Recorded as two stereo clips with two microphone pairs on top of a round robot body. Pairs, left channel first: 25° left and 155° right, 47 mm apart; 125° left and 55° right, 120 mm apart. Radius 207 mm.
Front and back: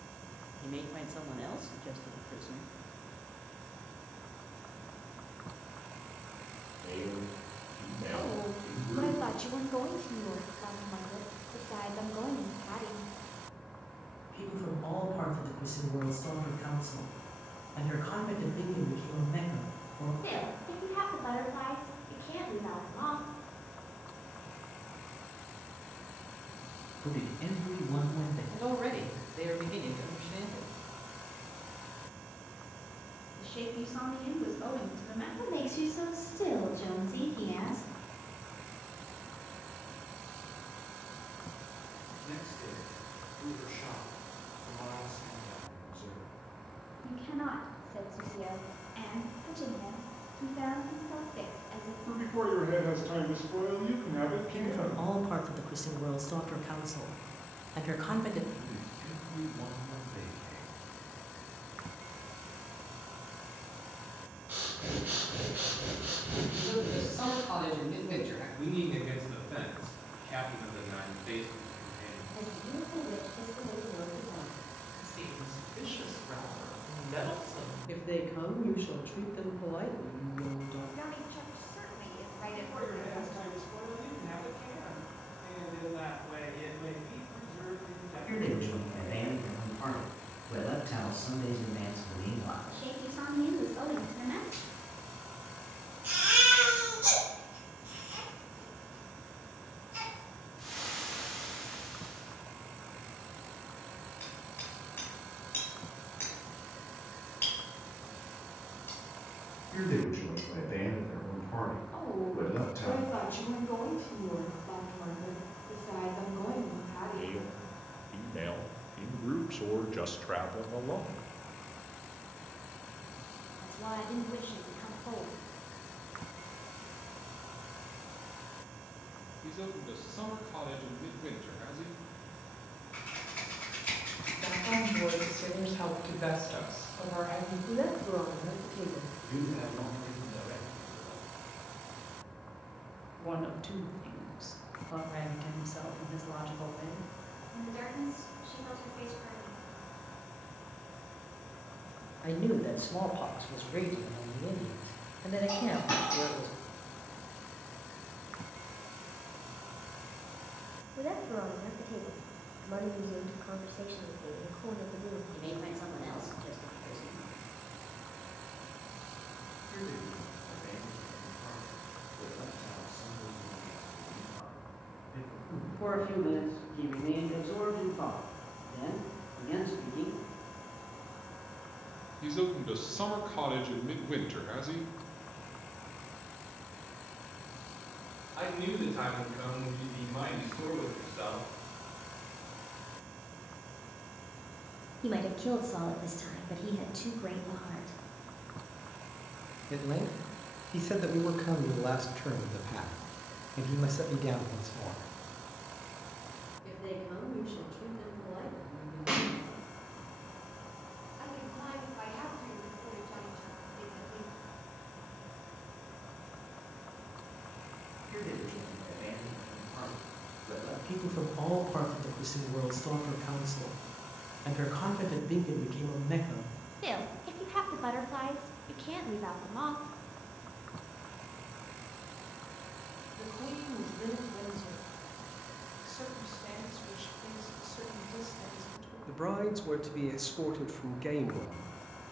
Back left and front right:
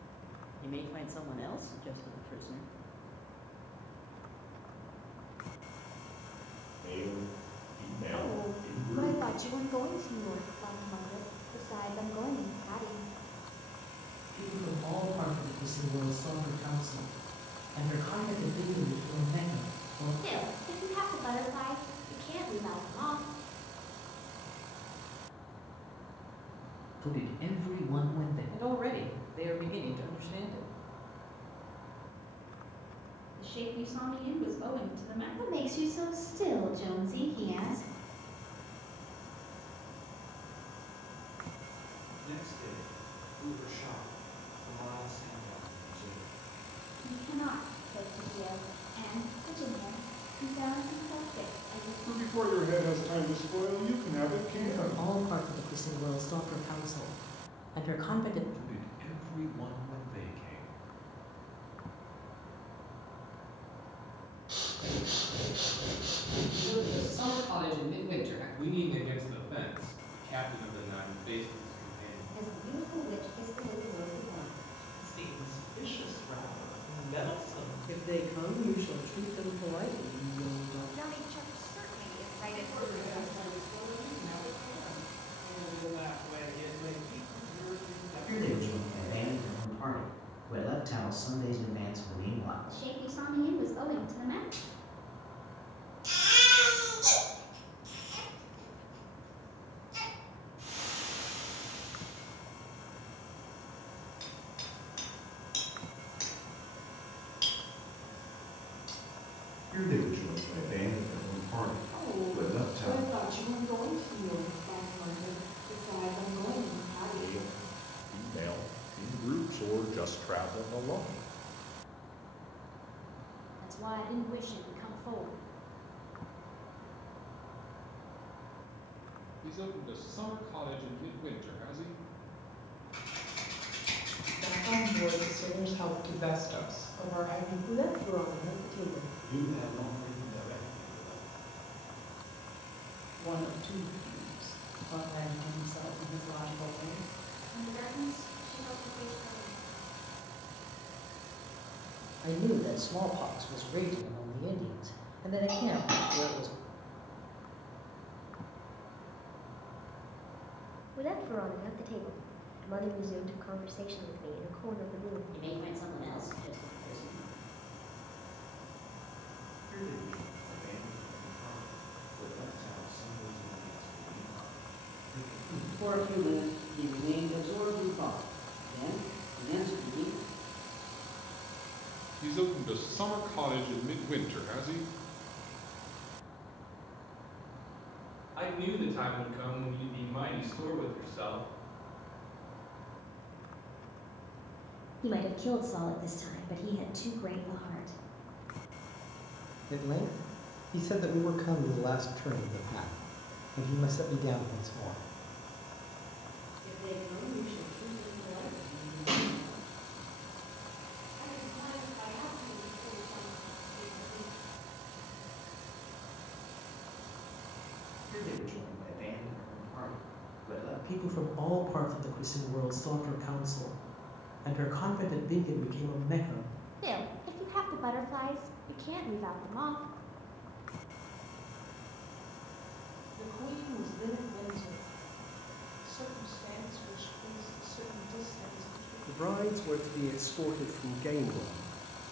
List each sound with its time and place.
0.6 s a woman speaking: 175° left, 0.7 m
6.8 s a man speaking: 165° right, 2.5 m
8.1 s a woman speaking: 90° left, 0.9 m
14.3 s a woman speaking: 5° right, 1.7 m
20.2 s a woman speaking: 45° left, 1.4 m
27.0 s a man speaking: 80° left, 0.9 m
28.5 s a man speaking: 115° right, 1.1 m
33.4 s a woman speaking: 50° right, 1.5 m
35.4 s a woman speaking: 10° left, 1.3 m
42.2 s a man speaking: 40° right, 2 m
47.0 s a woman speaking: 110° left, 1.1 m
52.1 s a man speaking: 145° right, 1.7 m
54.5 s a woman speaking: 120° left, 0.9 m
58.5 s a man speaking: 155° right, 1.5 m
64.5 s breathing: 105° right, 1.0 m
66.5 s a man speaking: 50° right, 2 m
68.6 s a man speaking: 95° right, 2 m
72.3 s a woman speaking: 30° right, 2.0 m
75.0 s a woman speaking: 135° left, 1.7 m
77.9 s a woman speaking: 65° left, 0.9 m
81.0 s a woman speaking: 50° left, 0.9 m
82.5 s a man speaking: 55° right, 1.9 m
88.3 s a man speaking: 75° left, 2 m
92.7 s a woman speaking: 115° right, 1.3 m
94.5 s a splash: 125° right, 2.5 m
96.0 s a baby crying: 115° right, 1.9 m
100.6 s frying: 65° right, 1.3 m
104.2 s hammering: 65° left, 1.8 m
109.7 s a man speaking: 20° left, 1.5 m
111.9 s a woman speaking: 15° right, 1.6 m
117.2 s a man speaking: 105° left, 0.8 m
123.6 s a woman speaking: straight ahead, 1.0 m
129.4 s a man speaking: 95° right, 0.8 m
132.9 s scissors: 85° left, 1.3 m
134.4 s a woman speaking: 85° left, 1.8 m
137.7 s a woman speaking: 135° left, 1.1 m
139.3 s a man speaking: 130° left, 1.7 m
143.2 s a woman speaking: 105° left, 1.2 m
147.5 s a woman speaking: 120° right, 2 m
152.2 s a man speaking: 15° right, 0.9 m
155.5 s a dropped coin: 20° left, 0.9 m
161.0 s a woman speaking: 135° right, 0.9 m
165.3 s a woman speaking: 135° left, 1.7 m
169.7 s a man speaking: 20° left, 1.5 m
175.8 s a man speaking: 25° right, 1.1 m
182.2 s a man speaking: 125° right, 1.0 m
188.4 s a man speaking: 125° right, 2.5 m
195.0 s a woman speaking: 110° left, 0.8 m
199.7 s a man speaking: 110° left, 0.9 m
206.6 s a woman speaking: 50° right, 2 m
209.1 s a snare drum: 90° right, 1.5 m
211.2 s a woman speaking: 75° right, 1.5 m
218.1 s a man speaking: 150° right, 2.5 m
220.8 s a woman speaking: 115° left, 1.1 m
226.8 s a woman speaking: 85° right, 0.7 m
233.2 s a woman speaking: 75° right, 1.2 m
239.1 s a man speaking: 110° left, 0.7 m